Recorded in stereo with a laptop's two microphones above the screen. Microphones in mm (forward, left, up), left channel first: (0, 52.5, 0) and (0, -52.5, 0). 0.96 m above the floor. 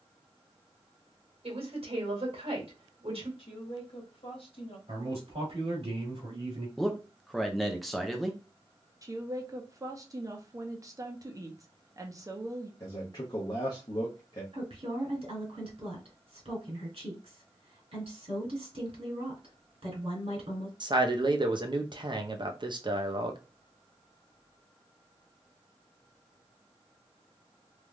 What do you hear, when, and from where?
1.4 s a woman speaking: 70° right (ahead or behind), 1.9 m
3.4 s a woman speaking: 60° left (ahead or behind), 1.3 m
4.9 s a man speaking: 80° right, 1.8 m
6.8 s a man speaking: centre (ahead or behind), 0.5 m
9.0 s a woman speaking: 35° right (ahead or behind), 0.8 m
12.8 s a man speaking: 45° left (ahead or behind), 0.7 m
14.5 s a woman speaking: 70° right (ahead or behind), 2 m
20.8 s a man speaking: 45° right (ahead or behind), 0.7 m